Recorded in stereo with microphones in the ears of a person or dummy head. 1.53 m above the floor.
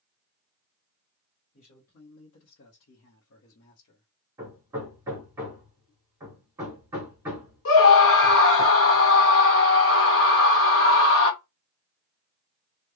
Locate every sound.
1.5 s a man speaking: 45° left (ahead or behind), 1.2 m; by 4.1 s 50° left (ahead or behind), 1.1 m
4.4 s hammering: 5° right (ahead or behind), 0.9 m
7.7 s a scream: 70° left (ahead or behind), 1.1 m